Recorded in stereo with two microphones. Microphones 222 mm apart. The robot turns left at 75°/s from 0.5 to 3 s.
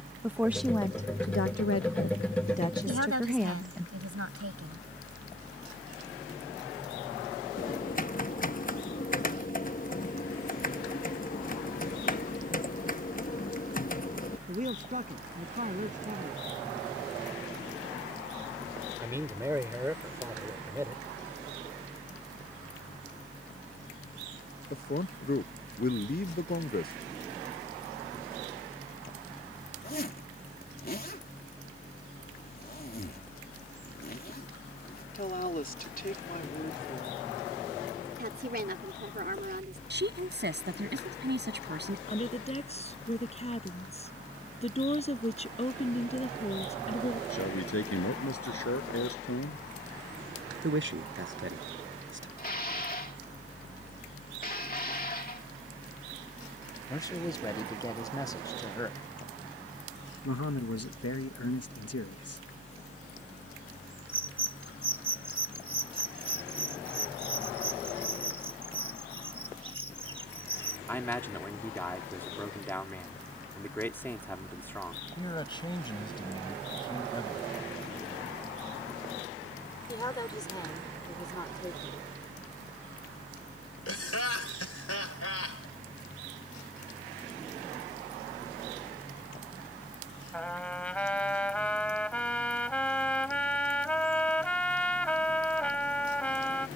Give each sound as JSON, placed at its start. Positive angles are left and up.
{"t": 0.2, "sound": "a woman speaking", "azimuth_deg": -175}
{"t": 2.9, "sound": "a woman speaking", "side_deg": -70}
{"t": 7.6, "sound": "typing on a keyboard", "side_deg": 35}
{"t": 14.5, "sound": "a man speaking", "side_deg": -30}
{"t": 19.0, "sound": "a man speaking", "side_deg": -10}
{"t": 24.7, "sound": "a man speaking", "side_deg": 40}
{"t": 29.8, "sound": "a zipper", "side_deg": 40}
{"t": 35.1, "sound": "a woman speaking", "side_deg": 35}
{"t": 38.2, "sound": "a woman speaking", "side_deg": -40}
{"t": 39.9, "sound": "a woman speaking", "side_deg": -45}
{"t": 42.1, "sound": "a woman speaking", "side_deg": 25}
{"t": 47.3, "sound": "a man speaking", "side_deg": 70}
{"t": 50.6, "sound": "a man speaking", "side_deg": -55}
{"t": 52.4, "sound": "dishes clattering", "side_deg": 40}
{"t": 56.9, "sound": "a man speaking", "side_deg": 15}
{"t": 60.2, "sound": "a man speaking", "side_deg": 85}
{"t": 64.1, "sound": "a bird", "side_deg": -20}
{"t": 70.9, "sound": "a man speaking", "side_deg": 10}
{"t": 75.2, "sound": "a man speaking", "side_deg": 20}
{"t": 79.9, "sound": "a woman speaking", "side_deg": 15}
{"t": 83.9, "sound": "laughter", "side_deg": 85}
{"t": 90.3, "sound": "a trumpet", "side_deg": 5}